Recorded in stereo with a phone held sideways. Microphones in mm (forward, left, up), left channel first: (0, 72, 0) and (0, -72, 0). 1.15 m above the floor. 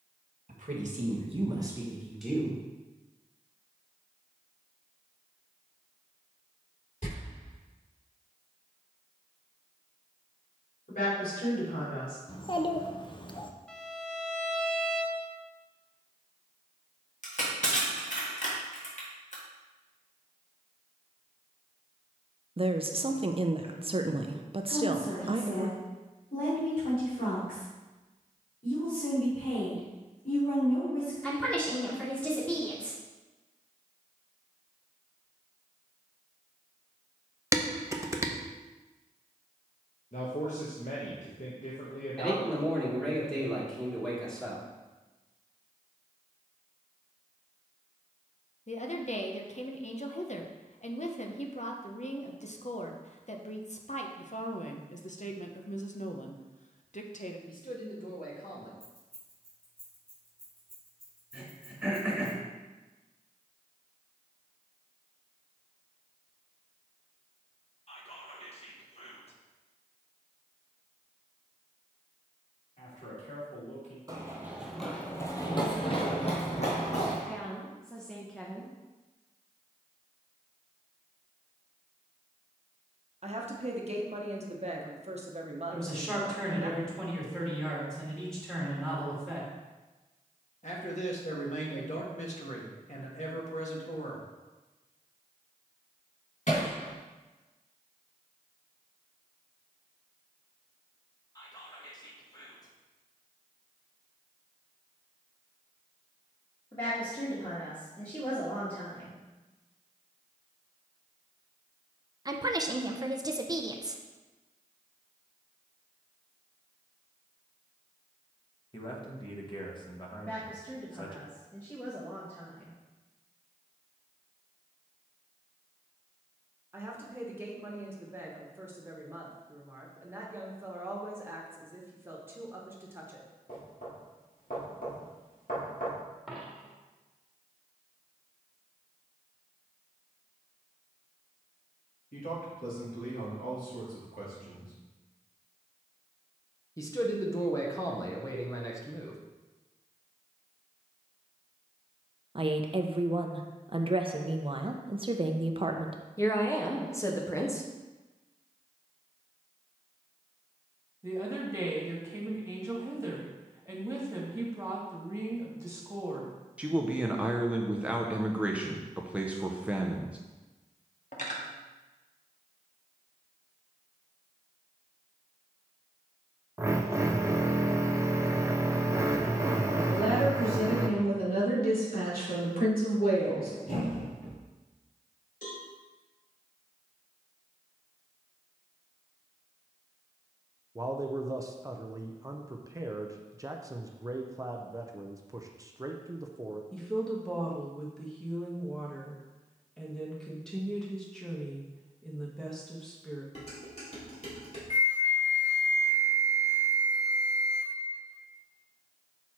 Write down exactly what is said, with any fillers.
Pretty senior you must be if you do. Her back was turned upon us. There's something in there, certainly, but still, I... Lend me twenty francs. You will soon be paid. You run no risk. I'm punishing him for his disobedience. Thou forcest many to think differently about... At eight in the morning, a ray of daylight came to wake us up. The other day there came an angel hither, and with him he brought the ring of discord that breeds spite. The following is the statement of Missus Nolan, dictated. He stood in the doorway calmly. After a careful looking... Down, says Saint Kevin. I have to pay the gate money into the bank on the first of every month. There was a sharp turn at every twenty or thirty yards, and at each turn a novel effect. After this, there remained a dark mystery and an ever-present horror. I gotta seek food. Her back was turned upon us, and she was a long time. I'm punishing him for his disobedience. He left indeed a garrison behind him. Her back was turned upon us, and she was a long time. I have to pay the gate money into the bank on the first of every month, he remarked, and that young feller always acts as if he felt too uppish to touch it. He talked pleasantly on all sorts of questions. He stood in the doorway calmly, awaiting my next move. I ate every one, undressing meanwhile, and surveying the apartment. Here I am, said the prince. The other day there came an angel hither, and with him he brought the ring of discord. She will be in Ireland without emigration, a place for famines. Dispatch from the Prince of Wales. While they were thus utterly unprepared, Jackson's gray-clad veterans pushed straight through the fort. He filled a bottle with the healing water, and then continued his journey in the best of spirits.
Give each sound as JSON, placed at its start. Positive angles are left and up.
{"t": 0.5, "sound": "a woman speaking", "side_deg": -70, "distance_m": 1.5}
{"t": 7.0, "sound": "a door slam", "side_deg": 55, "distance_m": 3.0}
{"t": 10.9, "sound": "a woman speaking", "side_deg": 85, "distance_m": 3.0}
{"t": 12.3, "sound": "a child speaking", "side_deg": 35, "distance_m": 0.6}
{"t": 13.7, "sound": "a violin", "side_deg": 5, "distance_m": 0.7}
{"t": 17.2, "sound": "crushing", "side_deg": 60, "distance_m": 1.7}
{"t": 22.6, "sound": "a woman speaking", "side_deg": -40, "distance_m": 0.6}
{"t": 24.7, "sound": "a woman speaking", "side_deg": 85, "distance_m": 3.0}
{"t": 31.2, "sound": "a woman speaking", "side_deg": 10, "distance_m": 2.0}
{"t": 37.5, "sound": "dishes clattering", "side_deg": -20, "distance_m": 0.6}
{"t": 40.1, "sound": "a man speaking", "side_deg": 60, "distance_m": 1.0}
{"t": 42.2, "sound": "a man speaking", "side_deg": 5, "distance_m": 2.0}
{"t": 48.7, "sound": "a woman speaking", "side_deg": 55, "distance_m": 0.7}
{"t": 54.2, "sound": "a woman speaking", "side_deg": 60, "distance_m": 0.7}
{"t": 57.5, "sound": "a man speaking", "side_deg": 80, "distance_m": 1.8}
{"t": 58.8, "sound": "keys jangling", "side_deg": 55, "distance_m": 3.0}
{"t": 61.3, "sound": "throat clearing", "side_deg": -10, "distance_m": 2.5}
{"t": 67.9, "sound": "whispering", "side_deg": 45, "distance_m": 1.3}
{"t": 72.8, "sound": "a man speaking", "side_deg": 60, "distance_m": 3.0}
{"t": 74.1, "sound": "running footsteps", "side_deg": -25, "distance_m": 1.3}
{"t": 77.3, "sound": "a woman speaking", "side_deg": 5, "distance_m": 1.0}
{"t": 83.2, "sound": "a woman speaking", "side_deg": -50, "distance_m": 1.0}
{"t": 85.7, "sound": "a man speaking", "side_deg": 5, "distance_m": 2.5}
{"t": 90.6, "sound": "a man speaking", "side_deg": 55, "distance_m": 1.4}
{"t": 96.5, "sound": "hammering", "side_deg": 65, "distance_m": 2.0}
{"t": 101.3, "sound": "whispering", "side_deg": 25, "distance_m": 1.4}
{"t": 106.7, "sound": "a woman speaking", "side_deg": 35, "distance_m": 1.9}
{"t": 112.2, "sound": "a woman speaking", "side_deg": -25, "distance_m": 0.6}
{"t": 118.7, "sound": "a man speaking", "side_deg": 35, "distance_m": 1.2}
{"t": 120.2, "sound": "a woman speaking", "side_deg": 10, "distance_m": 1.4}
{"t": 126.7, "sound": "a woman speaking", "side_deg": -15, "distance_m": 1.4}
{"t": 133.5, "sound": "knocking", "side_deg": 70, "distance_m": 1.9}
{"t": 136.3, "sound": "a dropped coin", "side_deg": 0, "distance_m": 1.5}
{"t": 142.1, "sound": "a man speaking", "side_deg": 75, "distance_m": 2.5}
{"t": 146.8, "sound": "a man speaking", "side_deg": 20, "distance_m": 0.9}
{"t": 152.3, "sound": "a woman speaking", "side_deg": -40, "distance_m": 0.6}
{"t": 156.2, "sound": "a woman speaking", "side_deg": 20, "distance_m": 0.8}
{"t": 161.0, "sound": "a woman speaking", "side_deg": -20, "distance_m": 1.7}
{"t": 166.6, "sound": "a man speaking", "side_deg": -10, "distance_m": 0.7}
{"t": 171.1, "sound": "cutlery clinking", "side_deg": 60, "distance_m": 1.1}
{"t": 176.6, "sound": "a drill", "side_deg": -20, "distance_m": 0.6}
{"t": 179.9, "sound": "a woman speaking", "side_deg": 85, "distance_m": 2.5}
{"t": 183.7, "sound": "a thud", "side_deg": 70, "distance_m": 2.5}
{"t": 185.4, "sound": "a cowbell", "side_deg": 65, "distance_m": 1.8}
{"t": 190.8, "sound": "a man speaking", "side_deg": -25, "distance_m": 0.6}
{"t": 196.7, "sound": "a woman speaking", "side_deg": 5, "distance_m": 1.2}
{"t": 203.3, "sound": "dishes clattering", "side_deg": 50, "distance_m": 2.0}
{"t": 204.7, "sound": "a flute", "side_deg": -30, "distance_m": 0.9}